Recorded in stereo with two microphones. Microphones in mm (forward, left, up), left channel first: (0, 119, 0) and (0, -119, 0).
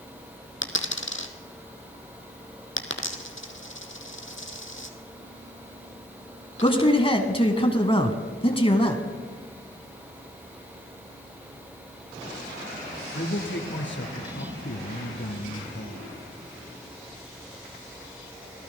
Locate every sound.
0.6 s a dropped coin: 60° left (ahead or behind), 1.3 m
6.6 s a man speaking: 25° left (ahead or behind), 1.5 m
13.1 s a man speaking: 60° left (ahead or behind), 2.5 m